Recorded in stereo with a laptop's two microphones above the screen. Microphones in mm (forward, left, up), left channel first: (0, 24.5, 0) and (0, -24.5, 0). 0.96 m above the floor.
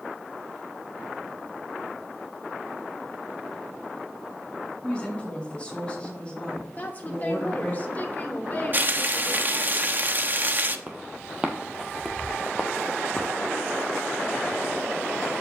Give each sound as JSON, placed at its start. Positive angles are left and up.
{"t": 4.8, "sound": "a woman speaking", "side_deg": 20, "distance_m": 2.5}
{"t": 6.8, "sound": "a woman speaking", "side_deg": 35, "distance_m": 2.5}
{"t": 8.7, "sound": "frying", "side_deg": -40, "distance_m": 0.8}
{"t": 10.9, "sound": "footsteps", "side_deg": -30, "distance_m": 1.7}